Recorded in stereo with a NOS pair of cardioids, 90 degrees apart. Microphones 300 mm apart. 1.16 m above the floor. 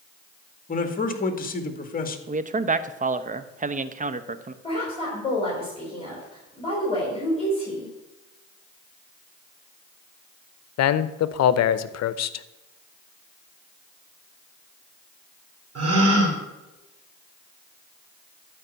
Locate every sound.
0.7 s a man speaking: 30° left, 2 m
2.3 s a man speaking: 25° right, 1.0 m
4.6 s a woman speaking: 20° left, 5.5 m
10.8 s a man speaking: 65° left, 0.9 m
15.8 s a gasp: 55° right, 4 m